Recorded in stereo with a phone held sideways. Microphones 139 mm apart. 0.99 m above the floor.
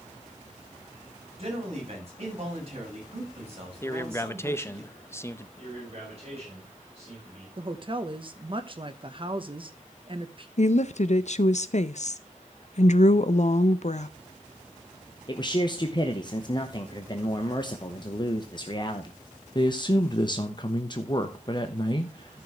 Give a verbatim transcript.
General events involuntarily group themselves. Theory of gravitation seems to theory of gravitation seemed to be. The hotel is much like the houses, and he lifted it to his face and drew a long breath. It was sheer stupidity, since nothing could have been more merciful than to lose this reality. They assumed this on coming to work, but at night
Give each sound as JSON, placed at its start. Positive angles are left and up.
{"t": 1.4, "sound": "a man speaking", "side_deg": -45, "distance_m": 6.0}
{"t": 3.8, "sound": "a man speaking", "side_deg": 20, "distance_m": 0.7}
{"t": 5.6, "sound": "a man speaking", "side_deg": -50, "distance_m": 6.0}
{"t": 7.6, "sound": "a woman speaking", "side_deg": -40, "distance_m": 0.9}
{"t": 10.6, "sound": "a woman speaking", "side_deg": 55, "distance_m": 0.5}
{"t": 15.3, "sound": "a man speaking", "side_deg": 30, "distance_m": 0.9}
{"t": 19.6, "sound": "a man speaking", "side_deg": 35, "distance_m": 0.9}